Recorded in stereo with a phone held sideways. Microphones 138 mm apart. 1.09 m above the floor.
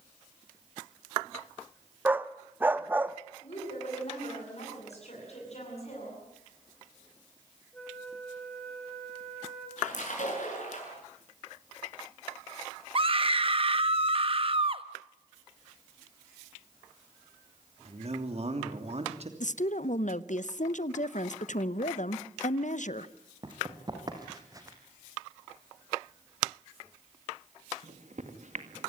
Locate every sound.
2.0 s a dog barking: 15° right (ahead or behind), 0.6 m
3.4 s a woman speaking: 50° left (ahead or behind), 9.5 m
7.7 s a flute: 5° left (ahead or behind), 5 m
9.8 s a splash: 65° left (ahead or behind), 8 m
12.9 s a scream: 40° right (ahead or behind), 1.1 m
17.9 s a man speaking: 50° right (ahead or behind), 3 m
19.4 s a woman speaking: 65° left (ahead or behind), 0.6 m
23.4 s running footsteps: 35° right (ahead or behind), 3.5 m; by 24.8 s 25° right (ahead or behind), 3.5 m
27.8 s a microwave: 60° right (ahead or behind), 1.8 m